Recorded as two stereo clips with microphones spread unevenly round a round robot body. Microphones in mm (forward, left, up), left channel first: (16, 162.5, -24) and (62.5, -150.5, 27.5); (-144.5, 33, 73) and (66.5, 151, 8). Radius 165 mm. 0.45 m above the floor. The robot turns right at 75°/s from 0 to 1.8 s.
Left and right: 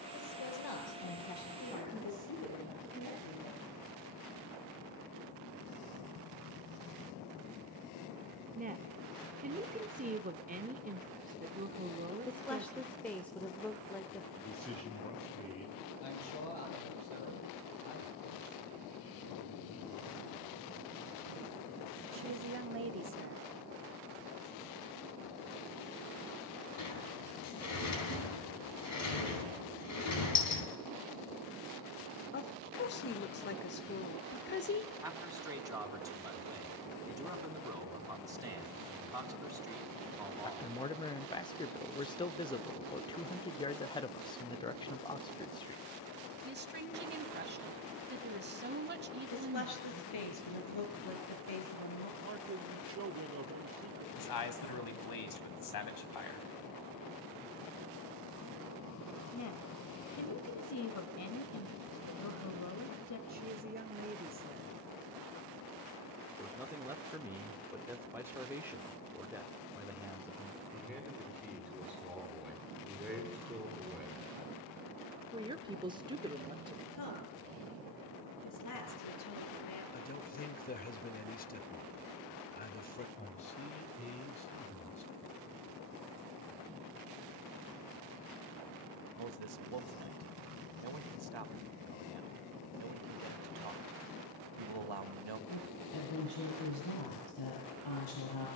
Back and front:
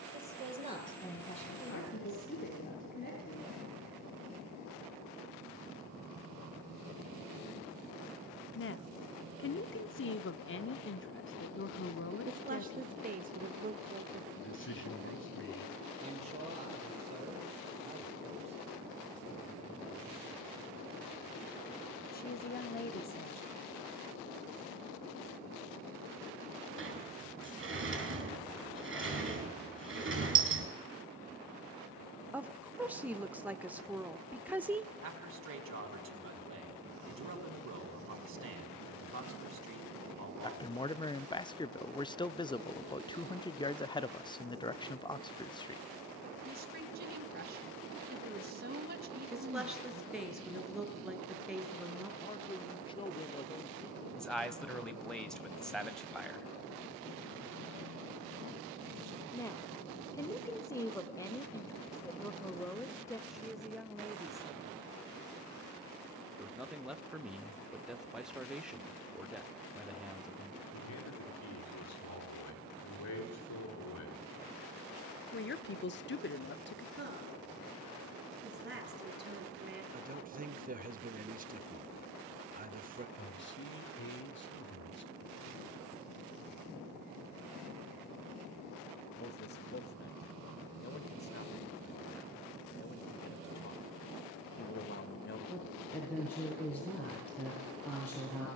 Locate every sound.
0.1 s a woman speaking: 50° left, 9 m; by 2.3 s 175° left, 9 m
1.6 s a woman speaking: 140° left, 8.5 m; by 3.6 s 155° left, 8.5 m
8.6 s a woman speaking: 145° right, 1.1 m
12.3 s a woman speaking: 25° left, 1.2 m
14.4 s a man speaking: 170° left, 5 m
16.0 s a man speaking: 95° left, 9.5 m
22.1 s a woman speaking: 105° right, 0.8 m
26.8 s a sliding door: 65° left, 9 m
32.3 s a woman speaking: 90° left, 1.3 m
35.0 s a man speaking: straight ahead, 4.5 m
40.4 s a man speaking: 125° left, 0.7 m
46.4 s a woman speaking: 20° right, 2.5 m
49.3 s a woman speaking: 115° left, 6 m
52.2 s a man speaking: 70° right, 0.8 m
54.2 s a man speaking: 115° left, 3 m
59.3 s a woman speaking: 125° left, 2.5 m
63.3 s a woman speaking: 30° right, 0.8 m
66.4 s a man speaking: 15° left, 1.2 m
70.7 s a man speaking: 170° right, 8.5 m
75.3 s a woman speaking: 160° right, 0.9 m
77.0 s a woman speaking: 70° left, 9.5 m
79.9 s a man speaking: 50° left, 1.6 m
83.2 s a man speaking: 160° left, 2 m
89.2 s a man speaking: 90° right, 1.7 m
95.5 s a woman speaking: 125° left, 8 m